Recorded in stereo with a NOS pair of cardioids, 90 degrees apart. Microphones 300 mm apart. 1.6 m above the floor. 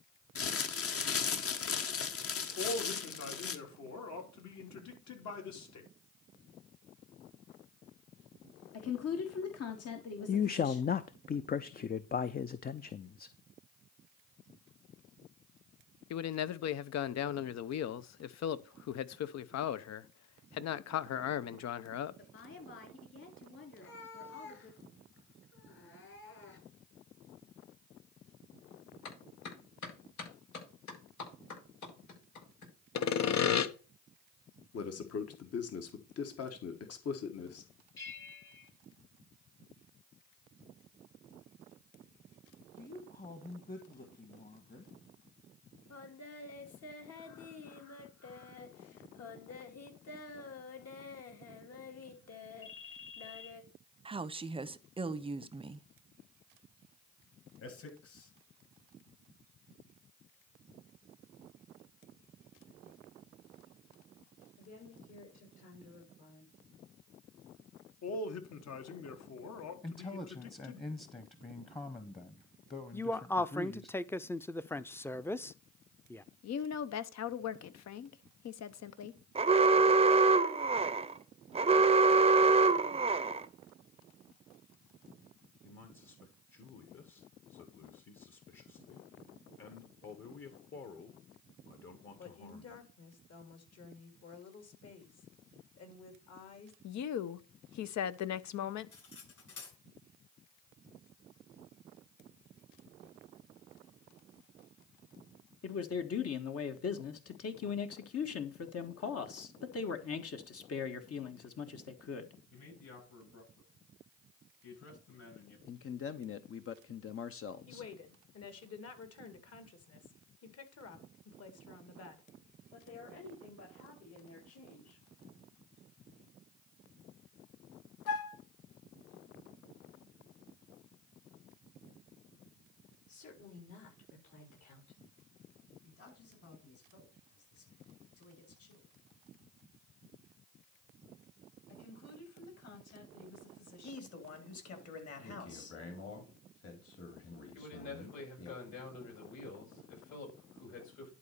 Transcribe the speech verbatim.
All hypnotizing, therefore, ought to be interdicted by the state. I concluded from the content that he was... You shall not be persecuted by his attentions. He would inevitably have gone down under the wheels if Philip, who had swiftly followed her, had not caught her arm and drawn her up. But by and by, he began to wonder where all the good... Let us approach the business with dispassionate explicitness. Do you call him good-looking, Margaret? How she has ill-used me. Essex. Again, Curate took time to reply. All hypnotizing, therefore, ought to Intelligence be and instinct being common, then. Though in you are offering degrees. To take us into the French service? Yeah. You know best how to work it, Frank, he said simply. You might suspect Julius, said Lucy suspiciously, and although we have quarreled, I don't want but to harm. But in darkness thou must journey for a little space, and with eyes... You, he said the next moment. It was their duty in the way of business to take you in execution for them costs, but they were anxious to spare your feelings as much as they could. He made the offer abruptly. He addressed the man in yet. In condemning it, we but condemn ourselves. He waited, and as she did not return to consciousness, he picked her up and placed her on the bed. But they are anything but happy in their change. Certainly not, replied the Count. He dodges about in his boat, does this man, till he gets chilled. I concluded from the content that he was the physician. He's the one who's kept her in that Thank house. You very long, said Sir Henry. He would inevitably have gone down under the wheels if Philip, who had swift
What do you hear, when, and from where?
0.3 s crumpling: 50° left, 1.4 m
2.6 s a man speaking: 65° left, 3.5 m
8.7 s a woman speaking: 55° left, 1.5 m
10.3 s a man speaking: 30° left, 0.6 m
16.1 s a man speaking: 65° left, 0.8 m
22.2 s a woman speaking: 40° left, 3.5 m
23.7 s a cat meowing: 45° left, 5 m
29.1 s a clap: 65° left, 8.5 m
33.0 s sawing: 60° left, 1.0 m
34.7 s a man speaking: 55° left, 1.6 m
38.0 s a bell: 45° left, 4 m
42.8 s a woman speaking: 30° left, 1.6 m
45.9 s singing: 55° left, 2 m
52.6 s a ringtone: 45° left, 2 m
54.0 s a woman speaking: 20° right, 0.8 m
57.6 s a man speaking: 50° left, 8 m
64.6 s a woman speaking: 60° left, 4.5 m
68.0 s a man speaking: 60° left, 1.6 m
69.8 s a man speaking: 15° left, 1.2 m
72.9 s a man speaking: 10° left, 0.6 m
76.4 s a woman speaking: 60° left, 1.0 m
79.3 s an alarm: 20° right, 0.7 m
85.6 s a man speaking: 45° left, 1.6 m
92.2 s a woman speaking: 55° left, 3 m
96.8 s a woman speaking: 70° left, 0.9 m
98.9 s cutlery clinking: 50° left, 8 m
105.6 s a man speaking: 55° left, 1.4 m
112.5 s a man speaking: 55° left, 8 m
115.7 s a man speaking: 45° left, 0.8 m
117.7 s a woman speaking: 55° left, 2.5 m
122.7 s a woman speaking: 60° left, 5 m
128.1 s a flute: 55° left, 1.3 m
133.1 s a woman speaking: 70° left, 7 m
135.8 s a man speaking: 50° left, 5.5 m
141.7 s a woman speaking: 60° left, 8 m
143.8 s a man speaking: 55° left, 3.5 m
145.2 s a man speaking: 50° left, 3 m
147.6 s a man speaking: 65° left, 7.5 m